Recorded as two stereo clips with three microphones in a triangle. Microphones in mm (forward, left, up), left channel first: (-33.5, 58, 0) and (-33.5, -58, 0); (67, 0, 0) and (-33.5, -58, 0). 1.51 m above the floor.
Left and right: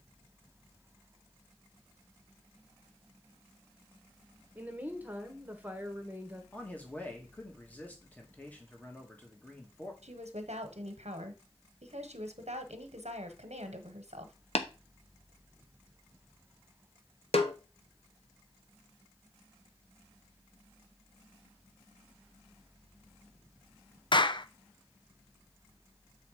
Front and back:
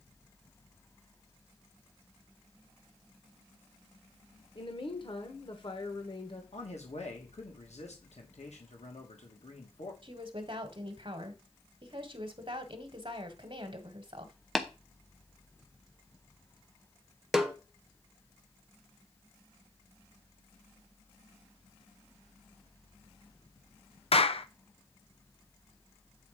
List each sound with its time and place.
4.5 s a woman speaking: 15° right, 1.2 m
6.5 s a man speaking: 15° left, 1.4 m
10.0 s a woman speaking: 110° right, 1.2 m
14.6 s tapping: 120° left, 0.9 m
17.3 s a snare drum: 120° left, 1.0 m
24.1 s a clap: 50° left, 0.6 m